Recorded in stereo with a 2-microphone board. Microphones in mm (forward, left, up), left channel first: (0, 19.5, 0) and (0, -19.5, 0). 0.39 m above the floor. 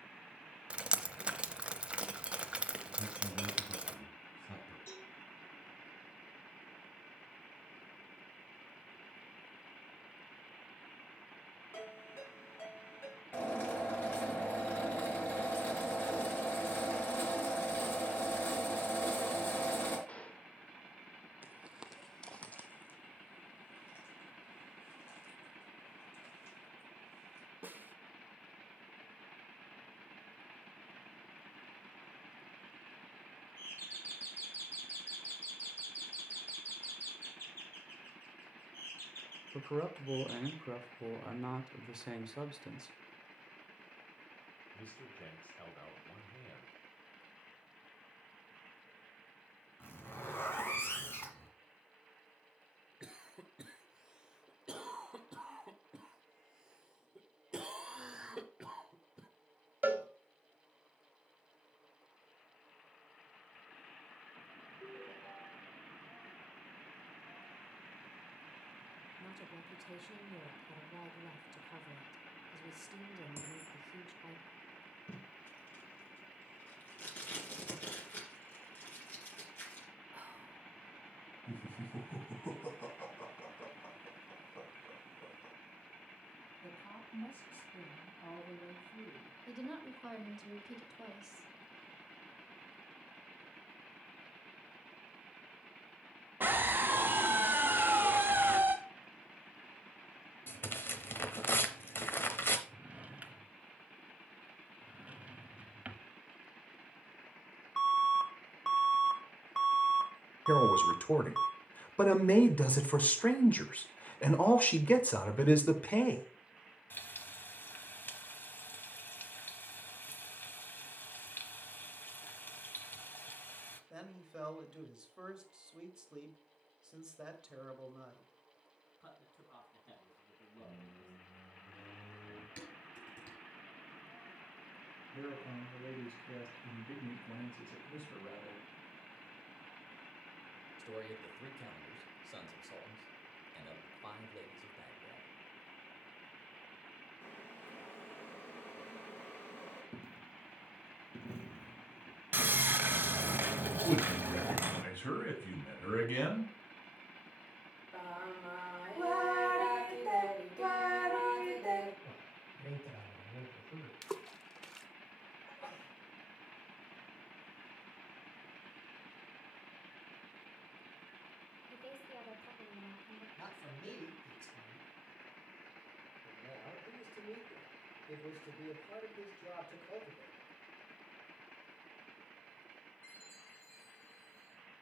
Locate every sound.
0.7 s dripping: 25° right (ahead or behind), 0.7 m
3.0 s a man speaking: 20° left (ahead or behind), 3.5 m
4.9 s a cowbell: 65° left (ahead or behind), 5.5 m
11.7 s a ringtone: 80° left, 3 m
13.3 s a drill: 60° left (ahead or behind), 3 m
20.1 s a gunshot: 35° left (ahead or behind), 0.6 m
21.4 s footsteps: 50° right (ahead or behind), 0.8 m; by 27.5 s 70° left (ahead or behind), 5.5 m
27.6 s a snare drum: 55° right (ahead or behind), 0.6 m
33.6 s a doorbell: 65° left (ahead or behind), 5.5 m
39.5 s a man speaking: 20° right (ahead or behind), 0.8 m
44.7 s a man speaking: 35° left (ahead or behind), 1.4 m
49.8 s a zipper: 65° left (ahead or behind), 1.6 m
53.0 s a cough: 20° right (ahead or behind), 0.8 m
59.8 s a cowbell: 50° right (ahead or behind), 1.2 m
64.8 s a ringtone: 20° left (ahead or behind), 3 m
69.2 s a woman speaking: 5° right (ahead or behind), 1.0 m
73.4 s a dropped coin: 80° right, 1.3 m
75.1 s tape being pulled: 55° left (ahead or behind), 2.5 m
80.1 s whispering: 35° right (ahead or behind), 1.1 m
81.5 s laughter: 50° left (ahead or behind), 2.5 m
86.6 s a woman speaking: 55° left (ahead or behind), 2.5 m
89.5 s a woman speaking: 10° right (ahead or behind), 1.7 m
96.4 s a scream: 55° right (ahead or behind), 1.7 m
100.5 s tearing paper: 65° left (ahead or behind), 0.9 m
102.7 s a drawer: 35° right (ahead or behind), 1.0 m
107.8 s an alarm: 10° left (ahead or behind), 1.5 m
110.5 s a man speaking: 40° left (ahead or behind), 1.0 m
116.9 s frying: 55° left (ahead or behind), 0.7 m
123.9 s a man speaking: 20° right (ahead or behind), 1.4 m
129.0 s a man speaking: 40° left (ahead or behind), 3.5 m
130.6 s a squeak: 70° left (ahead or behind), 4.5 m
132.6 s dishes clattering: 35° left (ahead or behind), 5 m
135.1 s a man speaking: 50° left (ahead or behind), 3 m
140.8 s a man speaking: 5° right (ahead or behind), 1.7 m
147.2 s boiling: 60° left (ahead or behind), 2.5 m
149.9 s a dropped coin: 80° left, 2 m
152.3 s sawing: 60° right (ahead or behind), 0.9 m
153.8 s a man speaking: 60° left (ahead or behind), 3 m
157.9 s singing: 25° right (ahead or behind), 1.6 m
162.0 s a man speaking: 30° left (ahead or behind), 5 m
164.0 s a splash: 10° left (ahead or behind), 0.6 m
165.4 s a sneeze: 50° left (ahead or behind), 3.5 m
171.7 s a woman speaking: 25° right (ahead or behind), 1.4 m
173.4 s a man speaking: 35° left (ahead or behind), 3 m
176.2 s a man speaking: 50° left (ahead or behind), 5 m
183.0 s a chime: 60° left (ahead or behind), 5.5 m